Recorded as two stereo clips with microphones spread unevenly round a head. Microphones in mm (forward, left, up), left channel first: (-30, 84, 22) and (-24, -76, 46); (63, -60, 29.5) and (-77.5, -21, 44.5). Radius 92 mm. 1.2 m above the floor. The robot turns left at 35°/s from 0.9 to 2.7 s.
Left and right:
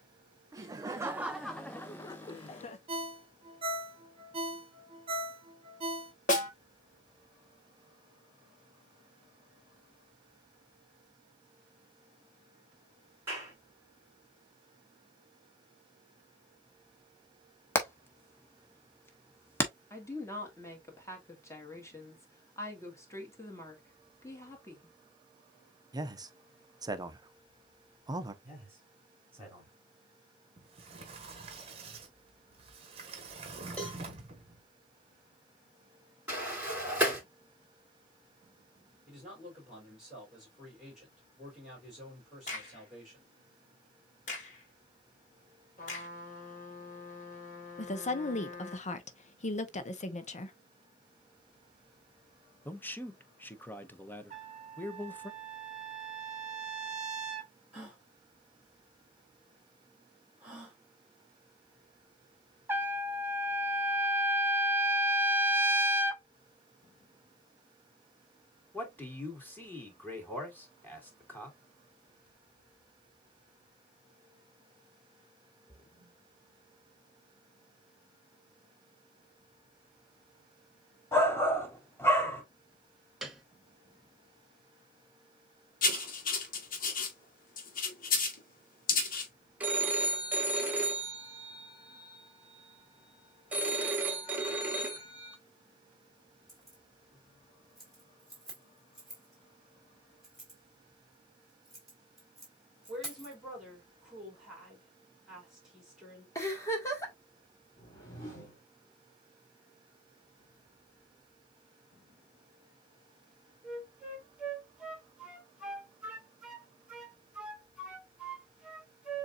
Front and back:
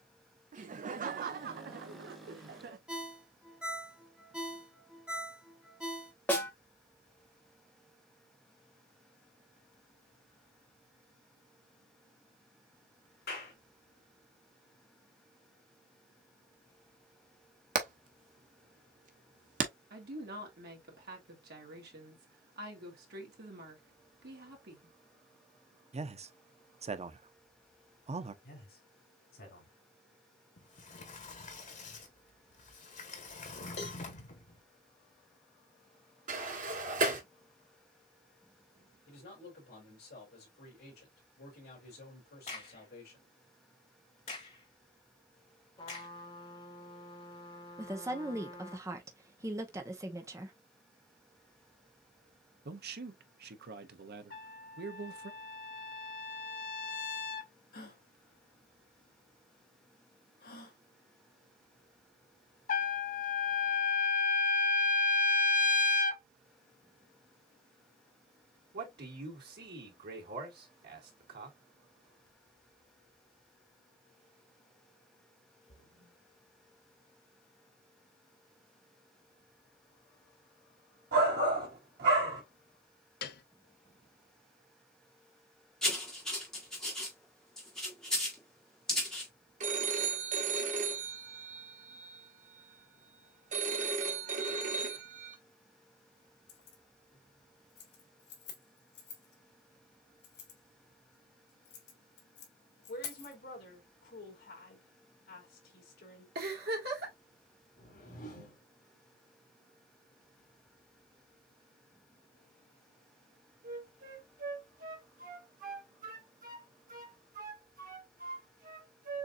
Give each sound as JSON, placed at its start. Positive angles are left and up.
{"t": 0.5, "sound": "laughter", "azimuth_deg": -160, "distance_m": 0.5}
{"t": 2.9, "sound": "a ringtone", "azimuth_deg": -120, "distance_m": 0.8}
{"t": 6.3, "sound": "a snare drum", "azimuth_deg": 70, "distance_m": 1.0}
{"t": 13.3, "sound": "a clap", "azimuth_deg": -10, "distance_m": 3.5}
{"t": 17.8, "sound": "hammering", "azimuth_deg": 170, "distance_m": 0.9}
{"t": 19.9, "sound": "a woman speaking", "azimuth_deg": 165, "distance_m": 2.0}
{"t": 25.9, "sound": "a man speaking", "azimuth_deg": -155, "distance_m": 0.7}
{"t": 28.4, "sound": "a man speaking", "azimuth_deg": -10, "distance_m": 3.5}
{"t": 30.6, "sound": "a sliding door", "azimuth_deg": -30, "distance_m": 1.2}
{"t": 33.8, "sound": "a cowbell", "azimuth_deg": 0, "distance_m": 1.6}
{"t": 36.3, "sound": "a sliding door", "azimuth_deg": -165, "distance_m": 2.5}
{"t": 39.1, "sound": "a man speaking", "azimuth_deg": 0, "distance_m": 3.0}
{"t": 42.5, "sound": "a crack", "azimuth_deg": 40, "distance_m": 1.5}
{"t": 45.8, "sound": "a trumpet", "azimuth_deg": 45, "distance_m": 1.5}
{"t": 47.8, "sound": "a woman speaking", "azimuth_deg": 95, "distance_m": 0.7}
{"t": 52.6, "sound": "a man speaking", "azimuth_deg": 170, "distance_m": 0.8}
{"t": 54.3, "sound": "a trumpet", "azimuth_deg": -35, "distance_m": 0.8}
{"t": 57.7, "sound": "a gasp", "azimuth_deg": -5, "distance_m": 3.0}
{"t": 62.7, "sound": "a trumpet", "azimuth_deg": -5, "distance_m": 0.6}
{"t": 68.7, "sound": "a man speaking", "azimuth_deg": 170, "distance_m": 2.5}
{"t": 75.7, "sound": "a splash", "azimuth_deg": 5, "distance_m": 3.0}
{"t": 81.1, "sound": "a shout", "azimuth_deg": 165, "distance_m": 3.0}
{"t": 83.2, "sound": "a piano", "azimuth_deg": 0, "distance_m": 0.6}
{"t": 85.8, "sound": "writing", "azimuth_deg": 70, "distance_m": 1.2}
{"t": 89.6, "sound": "a phone ringing", "azimuth_deg": -165, "distance_m": 1.1}
{"t": 96.5, "sound": "keys jangling", "azimuth_deg": 0, "distance_m": 2.0}
{"t": 102.9, "sound": "a woman speaking", "azimuth_deg": 0, "distance_m": 2.5}
{"t": 106.3, "sound": "a giggle", "azimuth_deg": 165, "distance_m": 1.7}
{"t": 107.8, "sound": "a whoosh", "azimuth_deg": 20, "distance_m": 3.0}
{"t": 113.6, "sound": "a flute", "azimuth_deg": -175, "distance_m": 1.5}